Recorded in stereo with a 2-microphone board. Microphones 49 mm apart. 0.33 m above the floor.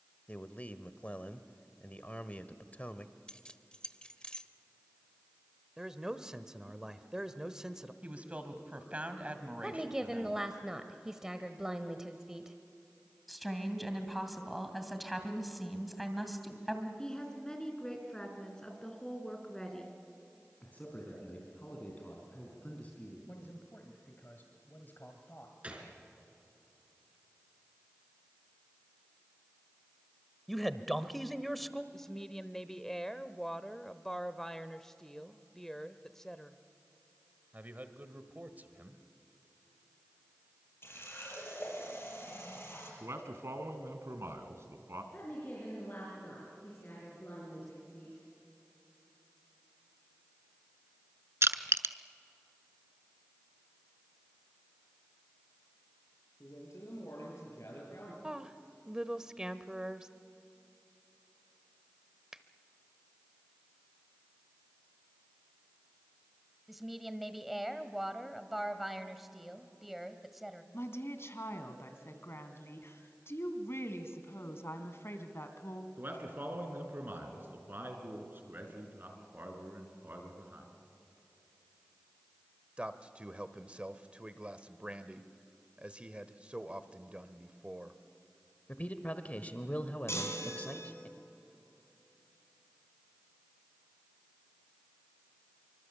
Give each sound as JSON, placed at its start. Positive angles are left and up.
{"t": 0.3, "sound": "a man speaking", "side_deg": 35, "distance_m": 1.1}
{"t": 3.3, "sound": "keys jangling", "side_deg": 20, "distance_m": 0.8}
{"t": 5.8, "sound": "a man speaking", "side_deg": -10, "distance_m": 1.1}
{"t": 8.0, "sound": "a woman speaking", "side_deg": -25, "distance_m": 2.5}
{"t": 9.6, "sound": "a woman speaking", "side_deg": -10, "distance_m": 1.1}
{"t": 13.3, "sound": "a woman speaking", "side_deg": 0, "distance_m": 2.5}
{"t": 17.0, "sound": "a woman speaking", "side_deg": 10, "distance_m": 4.0}
{"t": 20.6, "sound": "a man speaking", "side_deg": 30, "distance_m": 3.5}
{"t": 23.3, "sound": "a man speaking", "side_deg": 45, "distance_m": 2.0}
{"t": 25.6, "sound": "a gunshot", "side_deg": -25, "distance_m": 3.5}
{"t": 30.5, "sound": "a man speaking", "side_deg": 5, "distance_m": 1.1}
{"t": 31.9, "sound": "a woman speaking", "side_deg": 10, "distance_m": 0.9}
{"t": 37.5, "sound": "a man speaking", "side_deg": -35, "distance_m": 1.7}
{"t": 40.8, "sound": "a running tap", "side_deg": 55, "distance_m": 6.5}
{"t": 43.0, "sound": "a man speaking", "side_deg": -70, "distance_m": 2.5}
{"t": 45.1, "sound": "a woman speaking", "side_deg": 40, "distance_m": 6.0}
{"t": 51.4, "sound": "crushing", "side_deg": -65, "distance_m": 0.8}
{"t": 56.4, "sound": "a man speaking", "side_deg": 80, "distance_m": 7.0}
{"t": 58.2, "sound": "a woman speaking", "side_deg": -15, "distance_m": 1.0}
{"t": 62.3, "sound": "a finger snap", "side_deg": -10, "distance_m": 1.0}
{"t": 66.7, "sound": "a woman speaking", "side_deg": -5, "distance_m": 1.5}
{"t": 70.7, "sound": "a woman speaking", "side_deg": 60, "distance_m": 2.0}
{"t": 76.0, "sound": "a man speaking", "side_deg": -45, "distance_m": 4.0}
{"t": 82.8, "sound": "a man speaking", "side_deg": -25, "distance_m": 1.1}
{"t": 88.7, "sound": "a man speaking", "side_deg": 35, "distance_m": 1.1}
{"t": 90.1, "sound": "a chime", "side_deg": 70, "distance_m": 3.5}